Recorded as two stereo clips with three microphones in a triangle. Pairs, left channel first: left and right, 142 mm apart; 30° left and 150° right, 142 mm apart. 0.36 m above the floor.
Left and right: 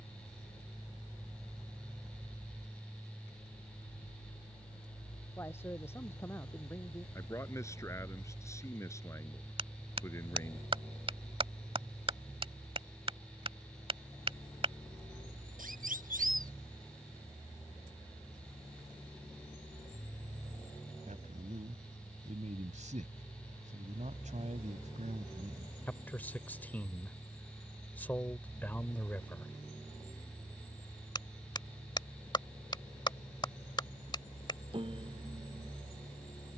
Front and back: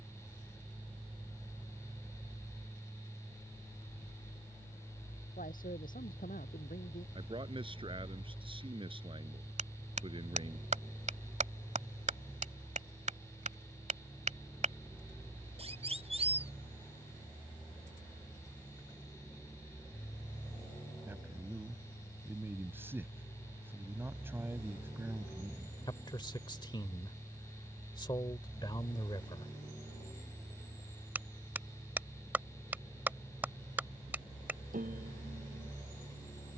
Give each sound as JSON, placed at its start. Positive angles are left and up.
{"t": 5.4, "sound": "a man speaking", "azimuth_deg": 15}
{"t": 7.2, "sound": "a man speaking", "azimuth_deg": 160}
{"t": 9.6, "sound": "a clap", "azimuth_deg": -135}
{"t": 15.6, "sound": "a siren", "azimuth_deg": -105}
{"t": 21.1, "sound": "a man speaking", "azimuth_deg": -80}
{"t": 25.9, "sound": "a man speaking", "azimuth_deg": 25}
{"t": 31.1, "sound": "a clap", "azimuth_deg": 135}
{"t": 34.7, "sound": "a piano", "azimuth_deg": -140}